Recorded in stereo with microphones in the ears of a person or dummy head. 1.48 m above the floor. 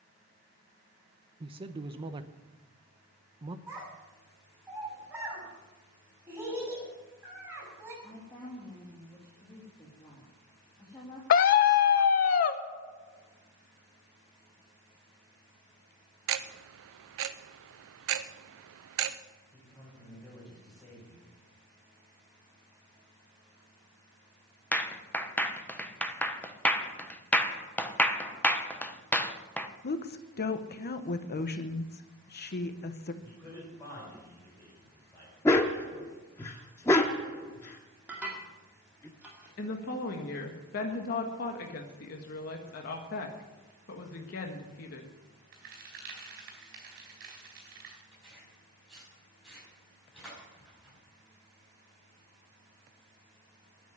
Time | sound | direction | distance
1.4 | a man speaking | 25° right (ahead or behind) | 0.8 m
3.7 | a child speaking | 10° right (ahead or behind) | 6 m
8.0 | a woman speaking | 20° left (ahead or behind) | 2.5 m
11.3 | a scream | 50° left (ahead or behind) | 0.8 m
16.3 | ticking | 75° right (ahead or behind) | 0.7 m
19.5 | a man speaking | 10° left (ahead or behind) | 6 m
24.7 | a clap | 5° left (ahead or behind) | 1.0 m
29.8 | a woman speaking | 50° left (ahead or behind) | 1.0 m
33.2 | a man speaking | 10° left (ahead or behind) | 7.5 m
35.5 | a dog barking | 15° left (ahead or behind) | 1.0 m
38.1 | dishes clattering | 10° right (ahead or behind) | 2 m
39.6 | a woman speaking | 55° left (ahead or behind) | 1.5 m
45.5 | a crack | 60° right (ahead or behind) | 4 m
48.1 | tearing paper | centre (ahead or behind) | 5.5 m